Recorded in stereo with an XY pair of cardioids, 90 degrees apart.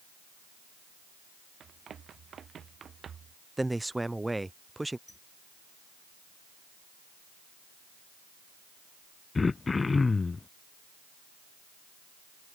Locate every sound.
1.6 s running footsteps: 60° right; by 3.4 s 50° right
3.6 s a man speaking: 10° right
5.1 s a squeak: 15° left
9.3 s throat clearing: 30° left